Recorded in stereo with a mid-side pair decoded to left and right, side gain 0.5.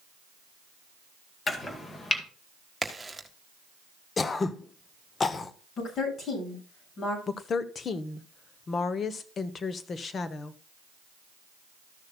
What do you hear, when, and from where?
1.5 s chopping: 30° left, 1.9 m
2.8 s a crack: 10° right, 1.6 m
4.2 s throat clearing: 30° left, 0.8 m
5.8 s a woman speaking: 55° left, 7 m
7.3 s a woman speaking: 45° left, 1.1 m